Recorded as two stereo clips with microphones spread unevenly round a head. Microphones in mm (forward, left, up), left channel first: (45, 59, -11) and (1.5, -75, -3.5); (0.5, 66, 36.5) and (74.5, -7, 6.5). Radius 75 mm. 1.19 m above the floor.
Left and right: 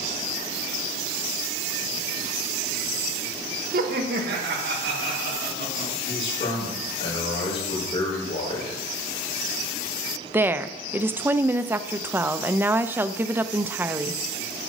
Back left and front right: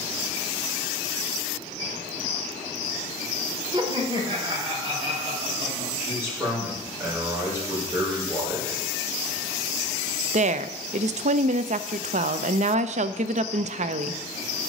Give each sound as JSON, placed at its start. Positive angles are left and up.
{"t": 3.7, "sound": "laughter", "azimuth_deg": -90, "distance_m": 1.6}
{"t": 6.0, "sound": "a man speaking", "azimuth_deg": 30, "distance_m": 4.0}
{"t": 10.3, "sound": "a woman speaking", "azimuth_deg": -30, "distance_m": 0.5}